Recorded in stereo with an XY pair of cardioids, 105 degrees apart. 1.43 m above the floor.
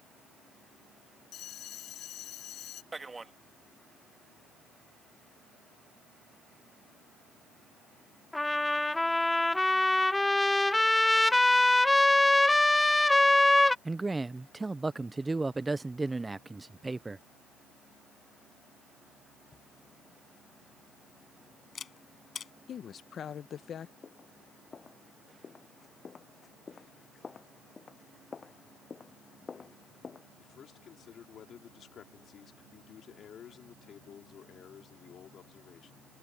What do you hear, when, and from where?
1.3 s a bell: 70° left
2.9 s a man speaking: 20° right
8.3 s a trumpet: 10° left
13.8 s a man speaking: 15° right
19.5 s a camera shutter: 45° left
22.7 s a woman speaking: 55° left
24.0 s footsteps: 35° left
30.4 s a man speaking: 55° left